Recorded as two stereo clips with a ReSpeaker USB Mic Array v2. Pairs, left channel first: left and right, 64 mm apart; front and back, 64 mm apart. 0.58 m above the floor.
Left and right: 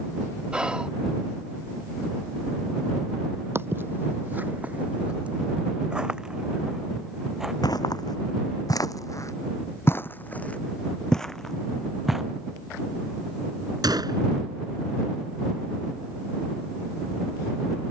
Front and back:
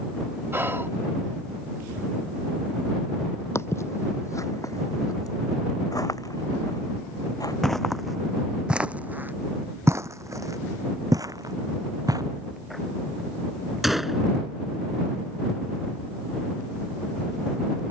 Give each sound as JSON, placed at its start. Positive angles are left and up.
{"t": 0.5, "sound": "whispering", "azimuth_deg": -160}
{"t": 3.5, "sound": "footsteps", "azimuth_deg": -45}
{"t": 7.6, "sound": "footsteps", "azimuth_deg": 85}
{"t": 13.8, "sound": "a gunshot", "azimuth_deg": -95}